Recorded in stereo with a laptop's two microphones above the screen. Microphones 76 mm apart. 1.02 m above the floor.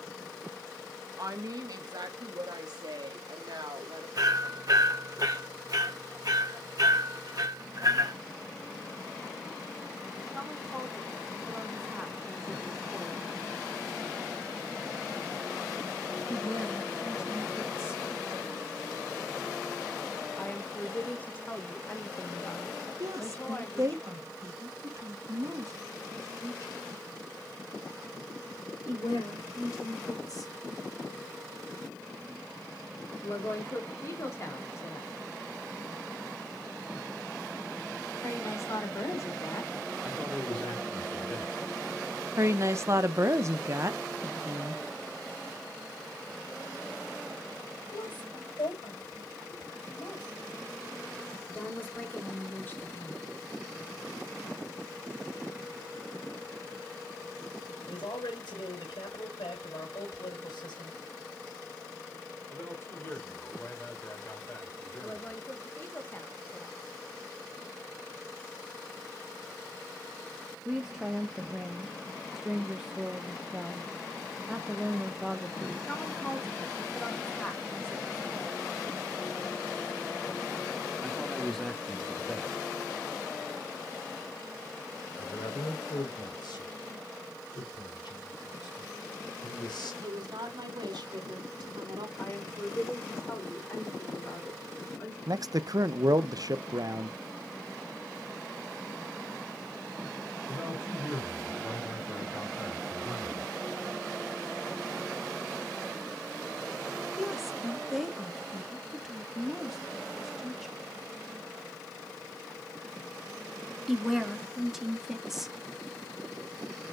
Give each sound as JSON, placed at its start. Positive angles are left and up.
{"t": 1.2, "sound": "a woman speaking", "side_deg": -45, "distance_m": 1.2}
{"t": 4.2, "sound": "hammering", "side_deg": -55, "distance_m": 1.1}
{"t": 10.3, "sound": "a woman speaking", "side_deg": 0, "distance_m": 3.0}
{"t": 16.3, "sound": "a woman speaking", "side_deg": 40, "distance_m": 3.5}
{"t": 20.4, "sound": "a woman speaking", "side_deg": 25, "distance_m": 0.8}
{"t": 23.0, "sound": "a woman speaking", "side_deg": -45, "distance_m": 1.5}
{"t": 28.9, "sound": "a woman speaking", "side_deg": 60, "distance_m": 3.0}
{"t": 33.2, "sound": "a woman speaking", "side_deg": 40, "distance_m": 3.0}
{"t": 38.2, "sound": "a woman speaking", "side_deg": 40, "distance_m": 3.0}
{"t": 40.0, "sound": "a man speaking", "side_deg": 15, "distance_m": 2.0}
{"t": 42.4, "sound": "a woman speaking", "side_deg": -40, "distance_m": 0.7}
{"t": 47.9, "sound": "a woman speaking", "side_deg": 80, "distance_m": 5.0}
{"t": 51.5, "sound": "a woman speaking", "side_deg": 25, "distance_m": 3.0}
{"t": 57.9, "sound": "a man speaking", "side_deg": 75, "distance_m": 5.0}
{"t": 62.5, "sound": "a man speaking", "side_deg": 30, "distance_m": 3.5}
{"t": 65.0, "sound": "a woman speaking", "side_deg": 25, "distance_m": 1.2}
{"t": 70.7, "sound": "a woman speaking", "side_deg": -10, "distance_m": 0.5}
{"t": 75.9, "sound": "a woman speaking", "side_deg": 15, "distance_m": 1.3}
{"t": 81.0, "sound": "a man speaking", "side_deg": 5, "distance_m": 1.7}
{"t": 85.2, "sound": "a man speaking", "side_deg": 75, "distance_m": 3.0}
{"t": 90.0, "sound": "a woman speaking", "side_deg": -65, "distance_m": 2.5}
{"t": 92.2, "sound": "a woman speaking", "side_deg": 30, "distance_m": 3.5}
{"t": 95.3, "sound": "a man speaking", "side_deg": -55, "distance_m": 0.5}
{"t": 100.5, "sound": "a man speaking", "side_deg": 25, "distance_m": 4.0}
{"t": 107.2, "sound": "a woman speaking", "side_deg": -5, "distance_m": 1.2}
{"t": 113.9, "sound": "a woman speaking", "side_deg": -5, "distance_m": 1.8}